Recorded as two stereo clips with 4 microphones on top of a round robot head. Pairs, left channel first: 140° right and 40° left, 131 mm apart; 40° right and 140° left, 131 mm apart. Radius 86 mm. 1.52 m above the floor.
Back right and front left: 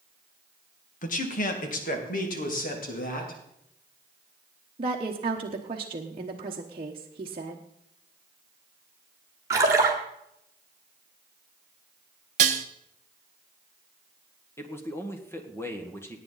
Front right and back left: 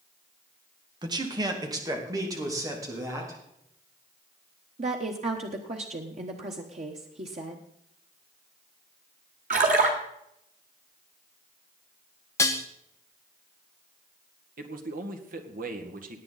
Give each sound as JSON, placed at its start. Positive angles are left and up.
{"t": 1.0, "sound": "a man speaking", "azimuth_deg": -165, "distance_m": 1.9}
{"t": 4.8, "sound": "a woman speaking", "azimuth_deg": 95, "distance_m": 1.1}
{"t": 9.5, "sound": "a splash", "azimuth_deg": 110, "distance_m": 2.0}
{"t": 12.4, "sound": "dishes clattering", "azimuth_deg": 25, "distance_m": 0.7}
{"t": 14.6, "sound": "a man speaking", "azimuth_deg": 150, "distance_m": 1.9}